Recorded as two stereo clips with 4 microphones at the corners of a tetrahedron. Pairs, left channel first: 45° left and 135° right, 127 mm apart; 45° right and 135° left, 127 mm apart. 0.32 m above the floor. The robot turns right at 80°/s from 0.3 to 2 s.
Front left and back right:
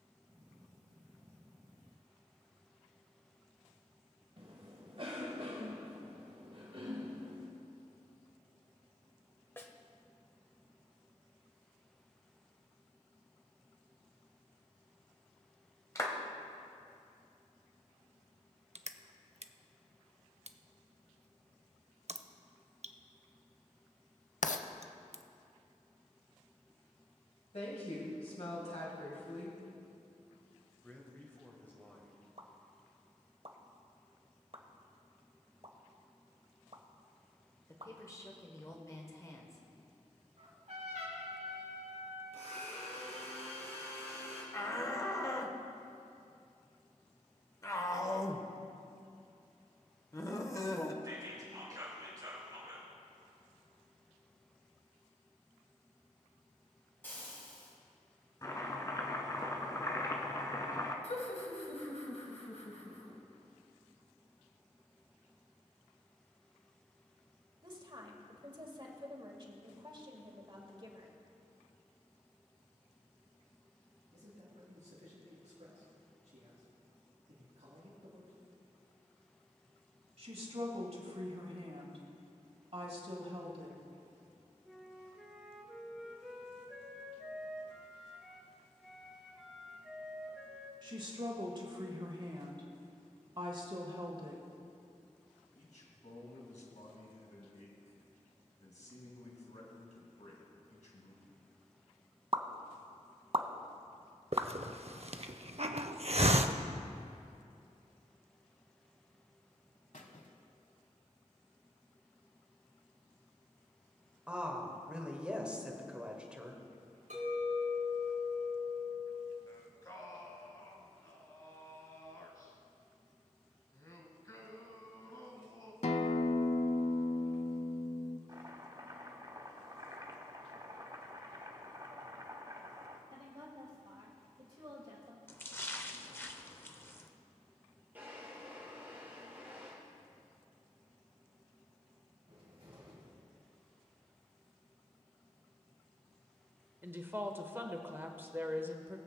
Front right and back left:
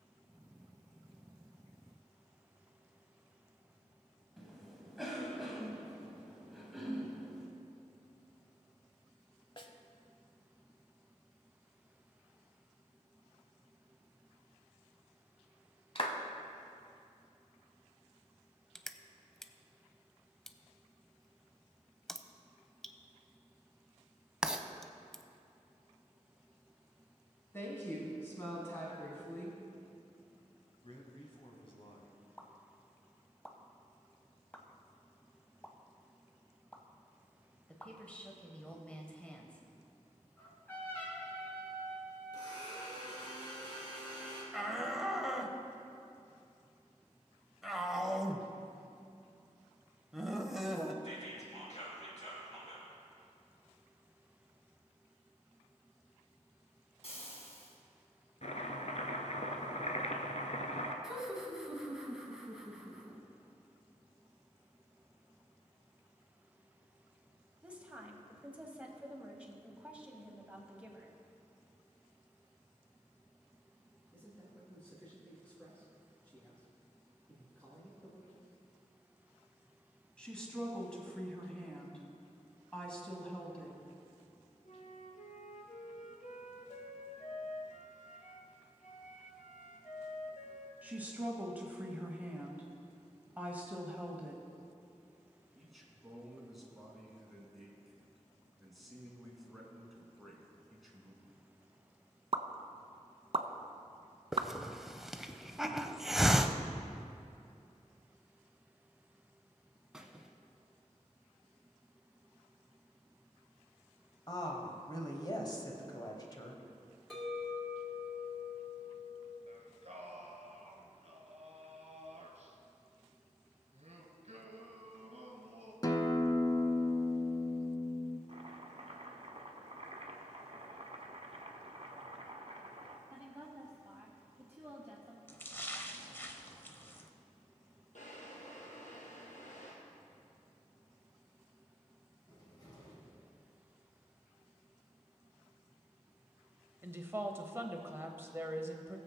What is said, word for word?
Thank you, smiled Tad gratefully. Read three four of his line. The paper shook in the old man's hands. The princess sent for the merchant and questioned him about the giver. Isn't that weapon sufficiently expressed? She asked. Did you call him the merchant? She struggled to free her hand. I still held it. She struggled to free her hand. I still held it. Each bone of his body had an ache and seemingly threatened to break each movement. Ah, really, yes, said the coadjutor. In default of thunderclaps, there is a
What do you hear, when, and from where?
4.4 s a cough: 135° right, 1.6 m
9.6 s a snare drum: 20° right, 0.8 m
15.9 s a clap: 15° right, 1.2 m
18.8 s crushing: 130° right, 0.5 m
24.4 s writing: 50° left, 0.6 m
27.5 s a woman speaking: 25° left, 2.0 m
30.8 s a man speaking: 25° right, 2 m
32.4 s a pop: 120° right, 1.0 m
37.7 s a woman speaking: 20° left, 1.2 m
40.4 s a trumpet: 115° right, 2.5 m
42.3 s a blender: 10° left, 3 m
44.5 s a shout: 50° left, 0.9 m
51.0 s whispering: 70° right, 3.5 m
57.0 s frying: 25° right, 2.5 m
58.4 s chopping: 20° right, 1.0 m
61.0 s laughter: 50° left, 2.0 m
67.6 s a woman speaking: 150° right, 1.7 m
74.1 s a man speaking: 120° right, 3 m
80.2 s a woman speaking: 125° right, 2.0 m
84.7 s a flute: 45° right, 1.2 m
90.8 s a woman speaking: 155° right, 1.2 m
95.5 s a man speaking: 45° left, 2.5 m
102.3 s a pop: 175° left, 0.6 m
104.3 s a hiss: 140° right, 0.5 m
109.9 s a squeak: 50° left, 0.9 m
114.3 s a woman speaking: 60° right, 1.4 m
117.1 s a clink: 135° right, 3 m
119.5 s singing: 105° left, 1.5 m
125.8 s a guitar: 15° left, 0.5 m
128.3 s chopping: 170° left, 1.1 m
133.1 s a woman speaking: 160° right, 1.2 m
135.3 s a splash: 5° right, 0.8 m
137.9 s a drawer: 55° right, 2.5 m
142.3 s a cupboard door: 100° right, 3 m
146.8 s a woman speaking: 175° left, 0.9 m